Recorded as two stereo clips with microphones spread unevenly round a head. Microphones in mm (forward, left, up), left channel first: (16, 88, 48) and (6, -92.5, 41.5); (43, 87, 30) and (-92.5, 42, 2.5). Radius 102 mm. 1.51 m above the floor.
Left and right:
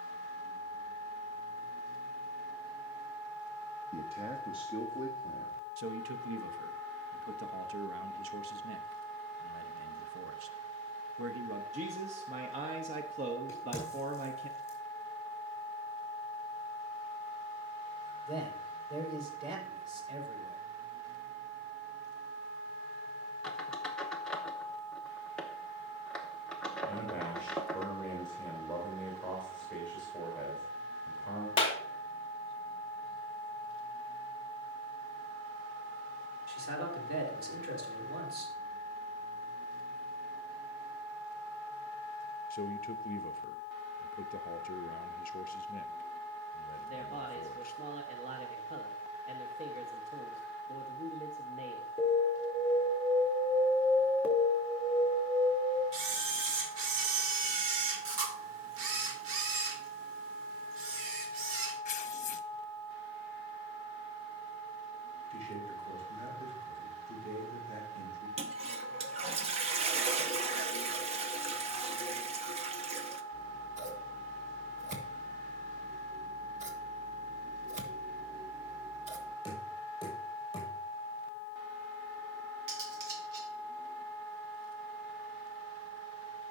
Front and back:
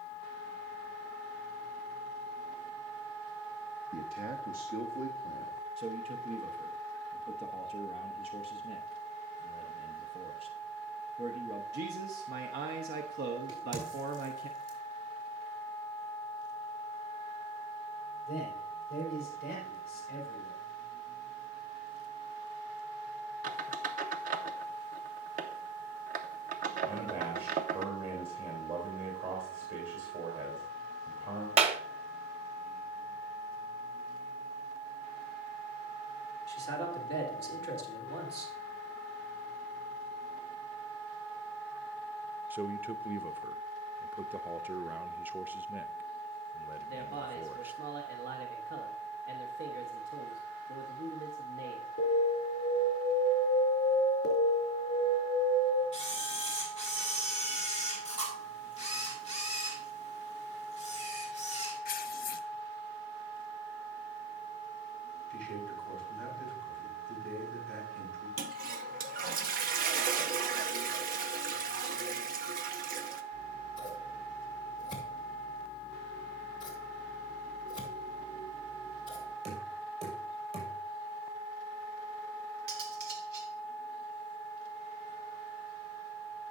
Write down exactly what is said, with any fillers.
The attack was skillfully planned. So he took leave of her, and put the halter around his horse's neck, and led him into the forest, where he wrote, Jesus, my eyes I close, thy form I can... Then there is dampness everywhere. Unabashed, Burnham ran his hand lovingly across the spacious foreheads, and palm... She sat up in bed and was interested at once. So he took leave of her, and put the halter around his horse's neck, and led him Their into bodies the forest. Were smaller and lighter in color, and their fingers and toes bore the rudiments of man. She shaped her course without difficulty the day that that entry.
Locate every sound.
3.9 s a man speaking: 145° right, 0.7 m; by 5.6 s 165° right, 1.5 m
5.8 s a man speaking: 100° right, 0.8 m
11.7 s a man speaking: 150° right, 0.9 m
13.5 s a crack: 160° left, 4.5 m
18.3 s a man speaking: 40° right, 3.5 m
23.4 s a squeak: 170° left, 0.8 m
26.9 s a man speaking: 170° left, 3 m
31.6 s a clap: 150° left, 1.4 m
36.5 s a man speaking: 135° right, 3 m
42.5 s a man speaking: 125° left, 0.6 m
46.9 s a man speaking: 150° right, 1.1 m
52.0 s an alarm: 15° right, 2.5 m
55.9 s a camera shutter: 95° right, 2.5 m
61.9 s tearing paper: 35° left, 0.7 m
65.3 s a man speaking: 150° right, 5 m
68.4 s a toilet flushing: 150° right, 0.8 m
73.3 s scissors: 40° right, 1.5 m
79.5 s knocking: 155° left, 6 m
82.7 s cutlery clinking: 130° right, 1.5 m